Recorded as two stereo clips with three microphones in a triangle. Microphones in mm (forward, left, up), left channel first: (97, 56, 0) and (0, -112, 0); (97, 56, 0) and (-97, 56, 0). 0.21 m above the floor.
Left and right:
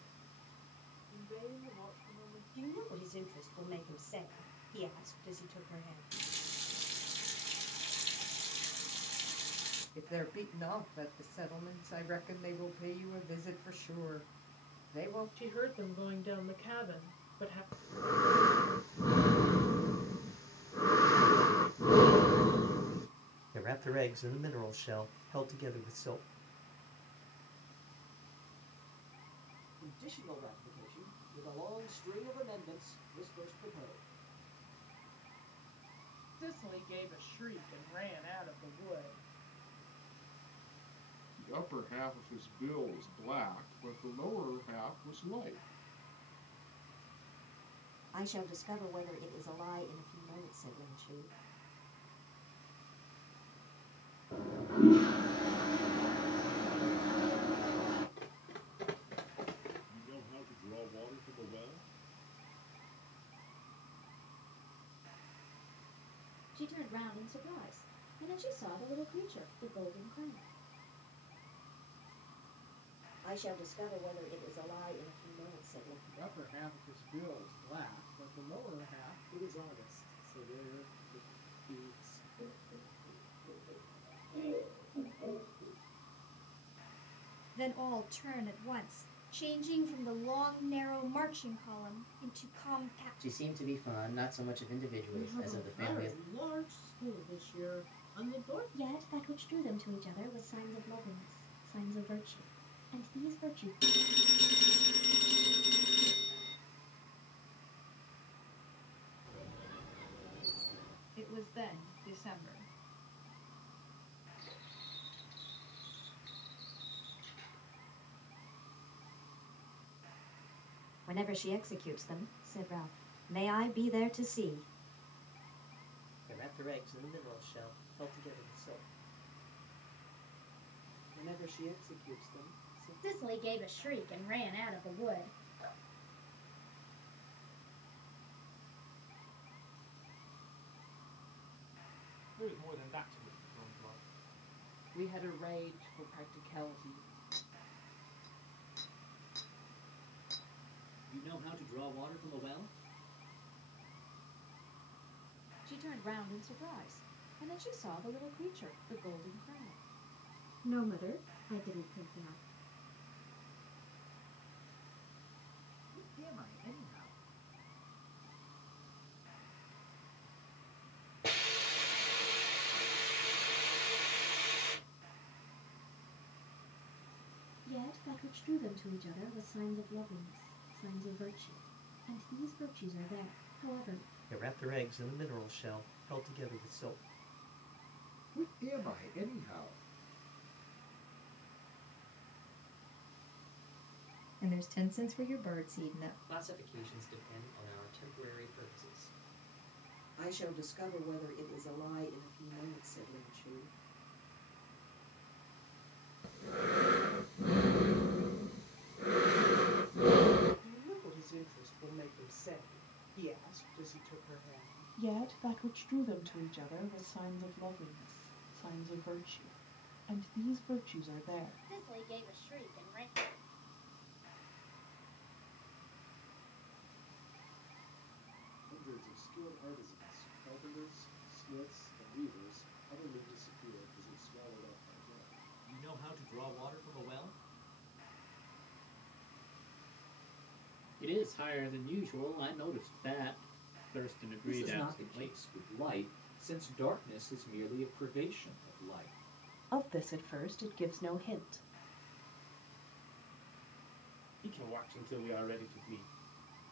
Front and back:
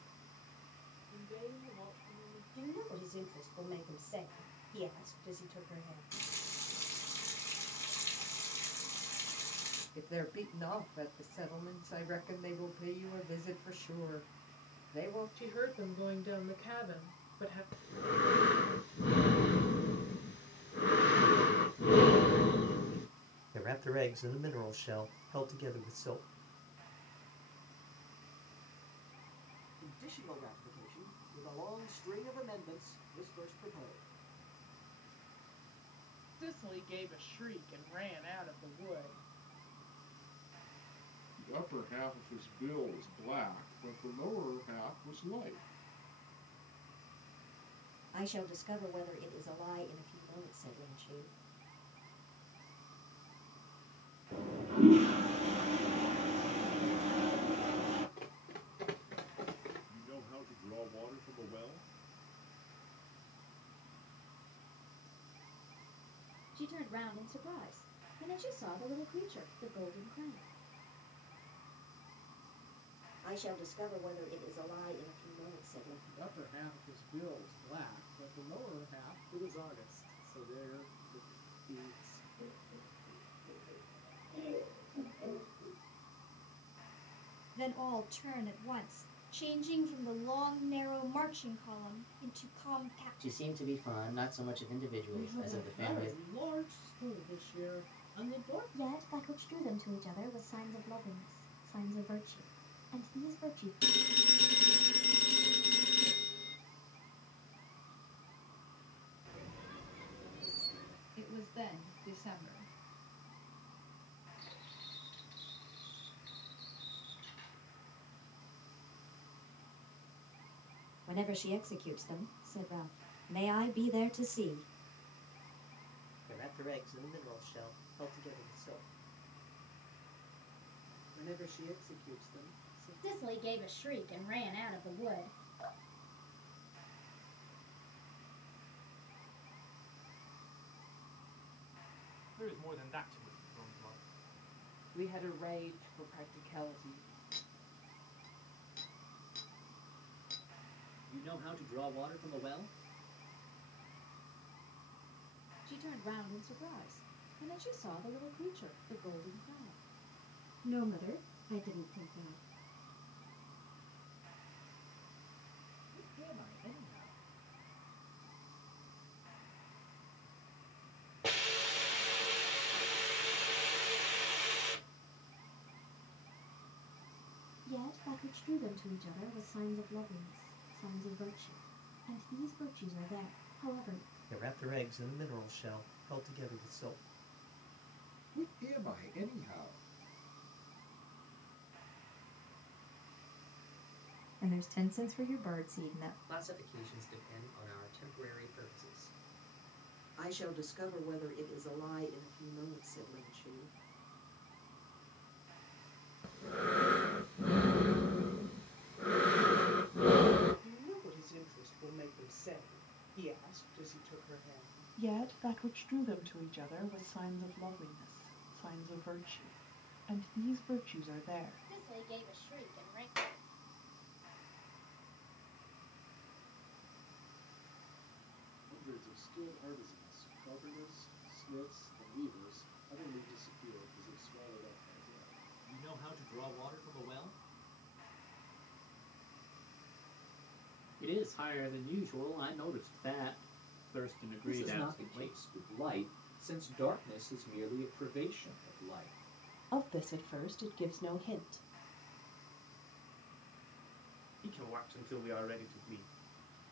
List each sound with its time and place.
1.1 s a woman speaking: 130° left, 2.5 m
2.5 s a woman speaking: 105° left, 4 m
6.1 s a running tap: 70° right, 1.1 m
9.9 s a woman speaking: 25° left, 1.5 m
15.4 s a woman speaking: 10° left, 2.5 m
17.7 s breathing: 15° right, 0.6 m
23.5 s a man speaking: 155° right, 1.0 m
29.8 s a man speaking: 70° right, 1.8 m
36.4 s a woman speaking: 105° left, 1.0 m
41.4 s a man speaking: 15° left, 1.5 m
48.1 s a woman speaking: straight behind, 1.2 m
54.3 s a toilet flushing: 125° left, 0.8 m
58.2 s running footsteps: 45° left, 1.7 m; by 59.8 s 10° left, 2.0 m
59.9 s a man speaking: 100° left, 2.5 m
66.5 s a woman speaking: 115° left, 3.5 m
73.2 s a woman speaking: 120° left, 3.5 m
76.1 s a man speaking: 150° right, 1.5 m
79.3 s a man speaking: 100° left, 2.5 m
82.4 s laughter: 145° left, 2.5 m
87.6 s a woman speaking: 35° left, 1.4 m
93.2 s a man speaking: 55° left, 2 m
95.1 s a woman speaking: 135° left, 3.5 m
98.7 s a woman speaking: 70° left, 1.4 m
103.8 s a phone ringing: 25° left, 1.4 m
109.2 s a squeak: 125° left, 2.5 m
111.2 s a woman speaking: 155° left, 1.2 m
114.4 s cutlery clinking: 85° left, 2.5 m
121.1 s a woman speaking: 140° left, 1.4 m
126.3 s a man speaking: 45° left, 1.6 m
131.2 s a woman speaking: 105° left, 3 m
133.0 s a woman speaking: 5° left, 2 m
135.6 s dripping: 65° left, 2 m
142.4 s a man speaking: 85° right, 1.4 m
144.9 s a woman speaking: 50° left, 1.6 m
147.3 s a clink: 10° right, 0.8 m
151.1 s a man speaking: 95° left, 2.5 m
155.7 s a woman speaking: 30° right, 1.6 m
160.6 s a woman speaking: 140° left, 3 m
165.9 s a man speaking: 145° left, 2.5 m
171.2 s a hiss: 90° left, 2.5 m
177.7 s a woman speaking: 70° left, 2.5 m
184.3 s a man speaking: 165° left, 1.2 m
188.3 s a man speaking: 140° left, 3 m
194.4 s a woman speaking: 75° left, 1.5 m
196.3 s a man speaking: 105° left, 4 m
200.2 s a woman speaking: 90° left, 2.5 m
206.2 s breathing: 85° left, 1.5 m
210.6 s a woman speaking: 125° left, 3.5 m
215.0 s a woman speaking: 75° left, 1.1 m
221.7 s a woman speaking: 170° left, 1.2 m
223.2 s a clap: 95° left, 1.3 m
228.7 s a man speaking: 115° left, 3 m
235.7 s a man speaking: 35° right, 1.9 m
241.0 s a man speaking: 75° left, 1.8 m
244.5 s a man speaking: 105° left, 3 m
249.7 s a woman speaking: 15° right, 1.1 m
254.4 s a man speaking: 100° left, 3 m